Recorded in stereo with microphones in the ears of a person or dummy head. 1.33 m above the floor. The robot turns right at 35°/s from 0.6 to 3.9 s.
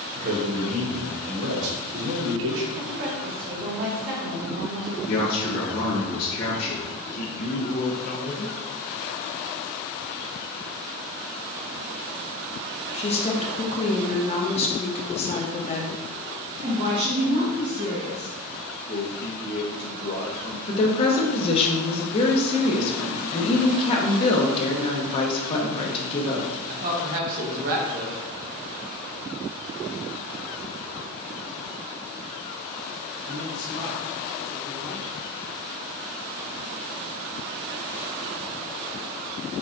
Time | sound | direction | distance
0.1 | a man speaking | 135° right | 1.0 m
2.7 | a woman speaking | 115° right | 1.8 m
5.1 | a man speaking | 75° left (ahead or behind) | 1.6 m
7.1 | a man speaking | 50° left (ahead or behind) | 0.6 m
12.9 | a woman speaking | 30° left (ahead or behind) | 0.6 m
16.6 | a woman speaking | 45° right (ahead or behind) | 1.5 m
18.9 | a man speaking | 65° left (ahead or behind) | 1.1 m
20.7 | a woman speaking | 35° left (ahead or behind) | 0.9 m
26.7 | a man speaking | 40° right (ahead or behind) | 0.7 m
33.3 | a man speaking | 65° left (ahead or behind) | 1.9 m